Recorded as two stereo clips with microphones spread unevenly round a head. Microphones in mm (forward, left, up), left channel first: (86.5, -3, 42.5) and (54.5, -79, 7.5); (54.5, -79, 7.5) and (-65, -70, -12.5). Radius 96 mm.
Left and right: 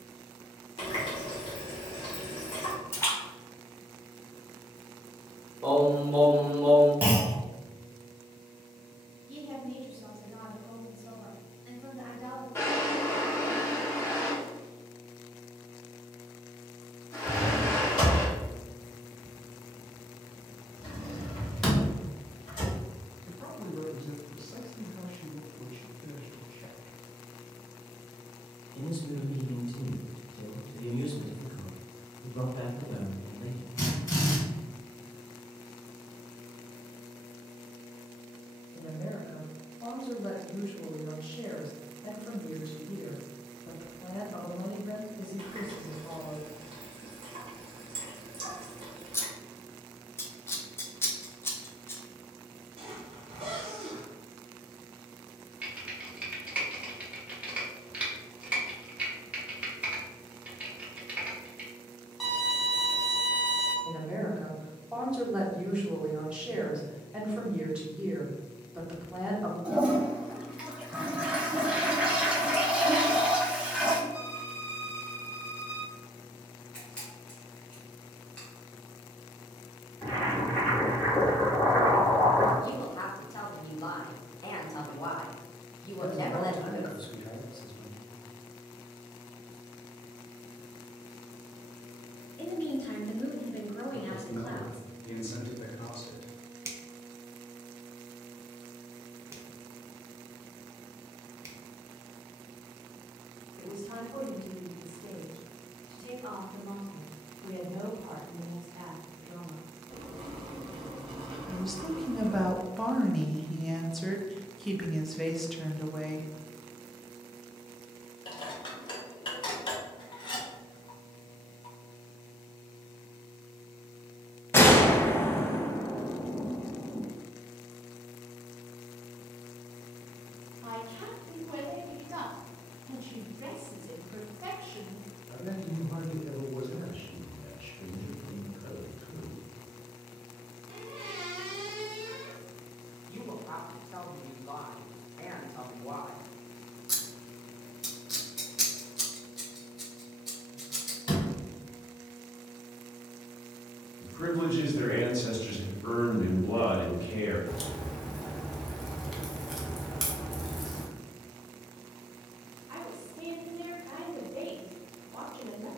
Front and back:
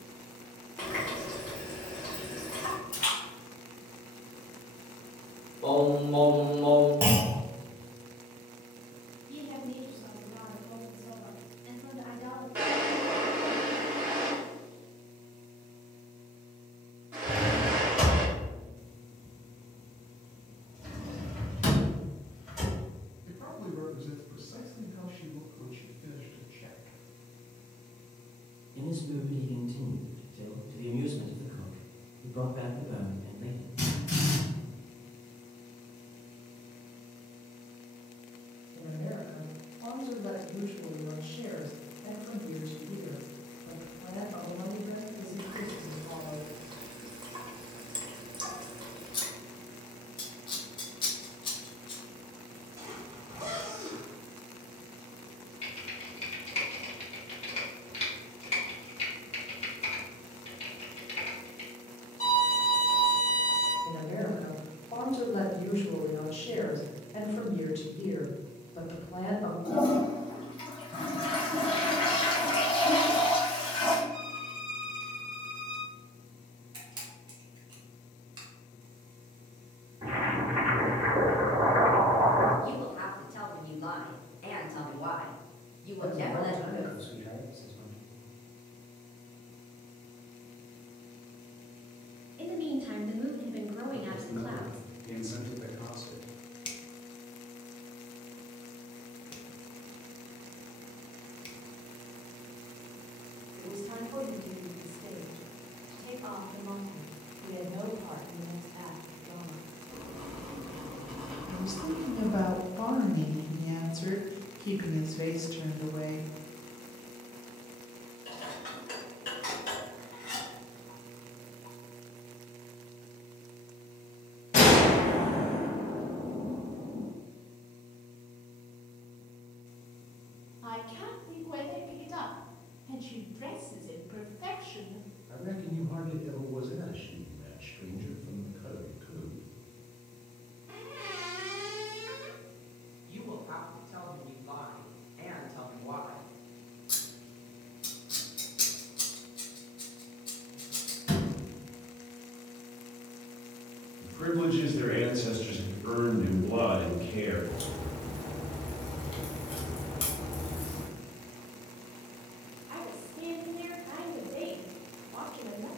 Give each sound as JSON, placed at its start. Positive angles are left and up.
{"t": 0.8, "sound": "a running tap", "azimuth_deg": 75, "distance_m": 0.7}
{"t": 2.9, "sound": "a splash", "azimuth_deg": 0, "distance_m": 1.1}
{"t": 5.6, "sound": "singing", "azimuth_deg": -45, "distance_m": 1.1}
{"t": 7.0, "sound": "a clunk", "azimuth_deg": -140, "distance_m": 0.6}
{"t": 9.3, "sound": "a woman speaking", "azimuth_deg": -35, "distance_m": 1.6}
{"t": 12.6, "sound": "a drawer", "azimuth_deg": 90, "distance_m": 0.7}
{"t": 17.2, "sound": "a drawer", "azimuth_deg": 80, "distance_m": 0.8}
{"t": 21.6, "sound": "a door slam", "azimuth_deg": -20, "distance_m": 1.0}
{"t": 23.2, "sound": "a man speaking", "azimuth_deg": -40, "distance_m": 0.9}
{"t": 28.7, "sound": "a man speaking", "azimuth_deg": 40, "distance_m": 1.1}
{"t": 33.8, "sound": "a drill", "azimuth_deg": 30, "distance_m": 1.6}
{"t": 38.8, "sound": "a woman speaking", "azimuth_deg": 30, "distance_m": 1.4}
{"t": 45.4, "sound": "a running tap", "azimuth_deg": -130, "distance_m": 0.6}
{"t": 49.1, "sound": "scissors", "azimuth_deg": -10, "distance_m": 0.6}
{"t": 52.8, "sound": "a zipper", "azimuth_deg": -125, "distance_m": 1.1}
{"t": 55.6, "sound": "typing on a keyboard", "azimuth_deg": -40, "distance_m": 1.1}
{"t": 62.2, "sound": "a violin", "azimuth_deg": -25, "distance_m": 1.1}
{"t": 63.9, "sound": "a woman speaking", "azimuth_deg": -35, "distance_m": 1.2}
{"t": 69.7, "sound": "a toilet flushing", "azimuth_deg": -20, "distance_m": 0.7}
{"t": 74.1, "sound": "a violin", "azimuth_deg": 150, "distance_m": 0.6}
{"t": 76.7, "sound": "a camera shutter", "azimuth_deg": 165, "distance_m": 0.7}
{"t": 80.0, "sound": "boiling", "azimuth_deg": 105, "distance_m": 0.9}
{"t": 82.6, "sound": "a woman speaking", "azimuth_deg": 15, "distance_m": 0.7}
{"t": 86.0, "sound": "a man speaking", "azimuth_deg": 25, "distance_m": 0.7}
{"t": 92.4, "sound": "a woman speaking", "azimuth_deg": 165, "distance_m": 0.6}
{"t": 93.9, "sound": "a man speaking", "azimuth_deg": 75, "distance_m": 0.7}
{"t": 96.7, "sound": "a finger snap", "azimuth_deg": -45, "distance_m": 0.6}
{"t": 103.6, "sound": "a woman speaking", "azimuth_deg": -135, "distance_m": 1.0}
{"t": 109.9, "sound": "writing", "azimuth_deg": -90, "distance_m": 1.0}
{"t": 111.5, "sound": "a woman speaking", "azimuth_deg": -55, "distance_m": 0.5}
{"t": 118.2, "sound": "dishes clattering", "azimuth_deg": 35, "distance_m": 0.6}
{"t": 124.5, "sound": "a gunshot", "azimuth_deg": 10, "distance_m": 0.5}
{"t": 130.6, "sound": "a woman speaking", "azimuth_deg": -65, "distance_m": 1.2}
{"t": 135.3, "sound": "a man speaking", "azimuth_deg": 90, "distance_m": 0.7}
{"t": 140.7, "sound": "a squeak", "azimuth_deg": -110, "distance_m": 0.8}
{"t": 143.1, "sound": "a woman speaking", "azimuth_deg": -10, "distance_m": 1.2}
{"t": 146.9, "sound": "scissors", "azimuth_deg": -5, "distance_m": 0.7}
{"t": 151.1, "sound": "a door slam", "azimuth_deg": 35, "distance_m": 1.4}
{"t": 154.0, "sound": "a man speaking", "azimuth_deg": 25, "distance_m": 1.0}
{"t": 157.5, "sound": "a crack", "azimuth_deg": -10, "distance_m": 0.7}
{"t": 162.7, "sound": "a woman speaking", "azimuth_deg": -150, "distance_m": 0.5}